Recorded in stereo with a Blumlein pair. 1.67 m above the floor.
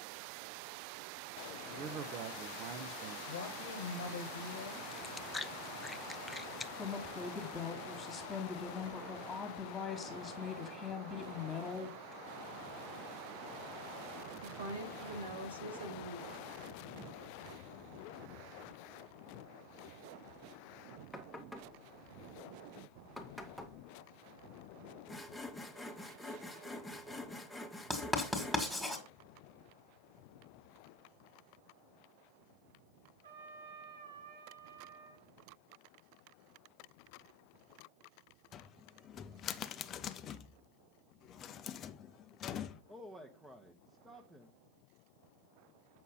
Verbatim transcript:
Riverbed with limestone. Why didn't Mother do that? From a plated belt were suspended a number of odd devices made of hand-beaten metal. Science analysis and Oh, I cried. Stop him.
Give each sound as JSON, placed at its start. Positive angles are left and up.
{"t": 1.7, "sound": "a man speaking", "azimuth_deg": -40, "distance_m": 0.9}
{"t": 3.3, "sound": "a man speaking", "azimuth_deg": 60, "distance_m": 1.2}
{"t": 4.9, "sound": "chewing", "azimuth_deg": 10, "distance_m": 0.6}
{"t": 6.8, "sound": "a woman speaking", "azimuth_deg": 15, "distance_m": 1.7}
{"t": 14.4, "sound": "a woman speaking", "azimuth_deg": -65, "distance_m": 2.0}
{"t": 21.1, "sound": "knocking", "azimuth_deg": 0, "distance_m": 1.1}
{"t": 25.1, "sound": "sawing", "azimuth_deg": 5, "distance_m": 1.2}
{"t": 27.9, "sound": "writing", "azimuth_deg": 0, "distance_m": 1.9}
{"t": 33.2, "sound": "a trumpet", "azimuth_deg": -65, "distance_m": 1.8}
{"t": 38.5, "sound": "a cupboard door", "azimuth_deg": 30, "distance_m": 0.6}
{"t": 42.9, "sound": "a man speaking", "azimuth_deg": -5, "distance_m": 1.0}